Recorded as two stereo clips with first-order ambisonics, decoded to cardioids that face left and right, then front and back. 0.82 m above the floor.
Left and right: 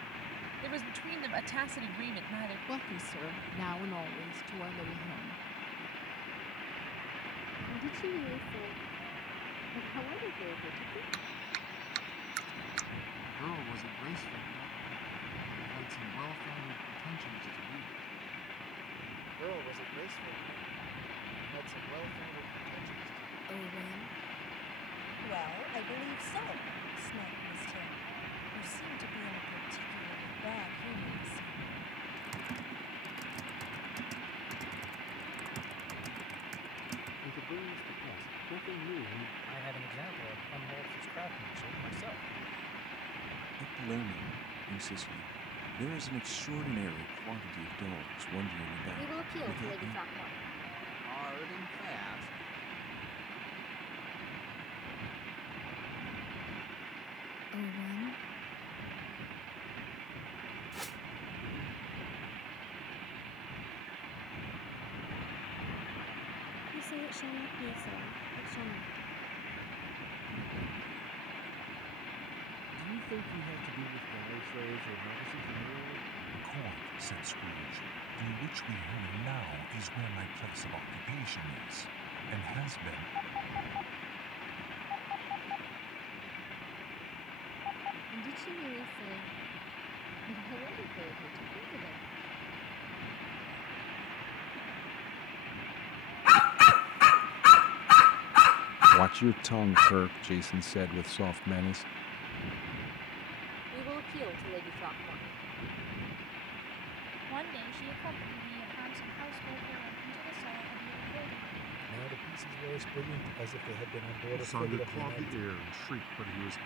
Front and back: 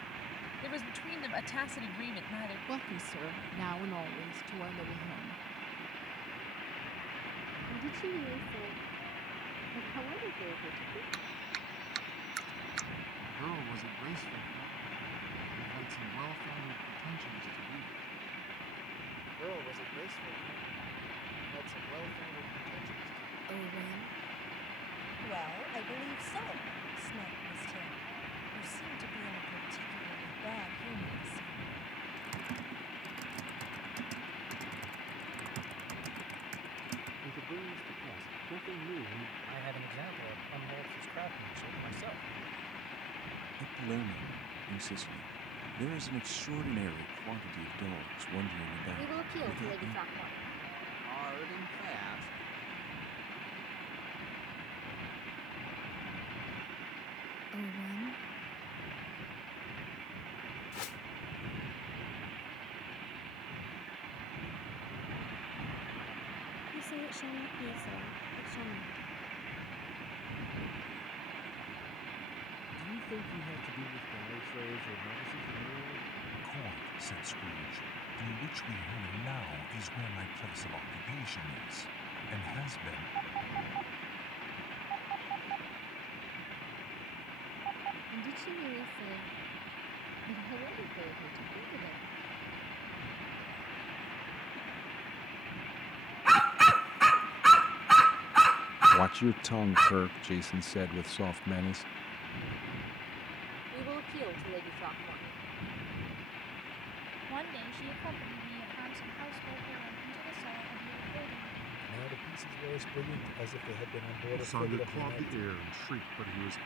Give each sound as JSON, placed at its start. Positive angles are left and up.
{"t": 0.6, "sound": "a woman speaking", "azimuth_deg": -60}
{"t": 2.7, "sound": "a woman speaking", "azimuth_deg": 150}
{"t": 7.7, "sound": "a woman speaking", "azimuth_deg": 120}
{"t": 11.1, "sound": "dripping", "azimuth_deg": -120}
{"t": 13.3, "sound": "a man speaking", "azimuth_deg": 145}
{"t": 19.3, "sound": "a man speaking", "azimuth_deg": -110}
{"t": 23.5, "sound": "a woman speaking", "azimuth_deg": 165}
{"t": 25.2, "sound": "a woman speaking", "azimuth_deg": 80}
{"t": 32.2, "sound": "typing on a keyboard", "azimuth_deg": -150}
{"t": 37.2, "sound": "a man speaking", "azimuth_deg": 115}
{"t": 39.5, "sound": "a man speaking", "azimuth_deg": 175}
{"t": 43.6, "sound": "a man speaking", "azimuth_deg": -150}
{"t": 49.0, "sound": "a woman speaking", "azimuth_deg": 175}
{"t": 51.0, "sound": "a woman speaking", "azimuth_deg": -170}
{"t": 57.5, "sound": "a woman speaking", "azimuth_deg": 95}
{"t": 60.7, "sound": "a whoosh", "azimuth_deg": -5}
{"t": 66.7, "sound": "a woman speaking", "azimuth_deg": 50}
{"t": 72.8, "sound": "a man speaking", "azimuth_deg": -75}
{"t": 76.4, "sound": "a man speaking", "azimuth_deg": -70}
{"t": 83.2, "sound": "a phone ringing", "azimuth_deg": 145}
{"t": 88.1, "sound": "a woman speaking", "azimuth_deg": -175}
{"t": 96.2, "sound": "a dog barking", "azimuth_deg": 95}
{"t": 98.9, "sound": "a man speaking", "azimuth_deg": 60}
{"t": 103.7, "sound": "a woman speaking", "azimuth_deg": -140}
{"t": 107.3, "sound": "a woman speaking", "azimuth_deg": -130}
{"t": 111.8, "sound": "a man speaking", "azimuth_deg": -25}
{"t": 114.3, "sound": "a man speaking", "azimuth_deg": -150}